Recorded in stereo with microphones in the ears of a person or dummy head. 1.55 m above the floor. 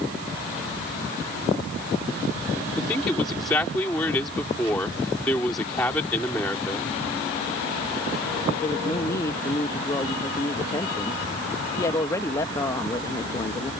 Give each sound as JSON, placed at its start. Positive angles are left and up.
{"t": 2.8, "sound": "a man speaking", "side_deg": 25}
{"t": 8.6, "sound": "a woman speaking", "side_deg": 15}